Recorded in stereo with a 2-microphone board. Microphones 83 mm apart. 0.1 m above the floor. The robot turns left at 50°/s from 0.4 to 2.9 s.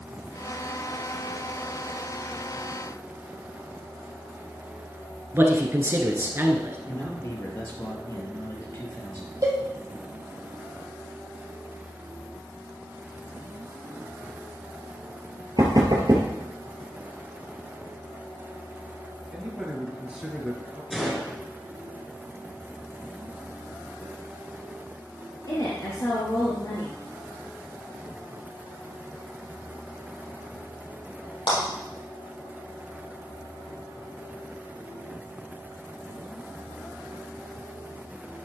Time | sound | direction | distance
5.3 | a man speaking | 30° right (ahead or behind) | 1.2 m
6.9 | a man speaking | 40° left (ahead or behind) | 2.5 m
9.4 | a cowbell | 45° right (ahead or behind) | 2.5 m
15.6 | knocking | 40° right (ahead or behind) | 1.5 m
19.3 | a man speaking | 10° right (ahead or behind) | 1.6 m
20.9 | a gunshot | 5° left (ahead or behind) | 1.7 m
25.5 | a woman speaking | 45° left (ahead or behind) | 1.7 m
31.5 | a clap | 65° left (ahead or behind) | 3 m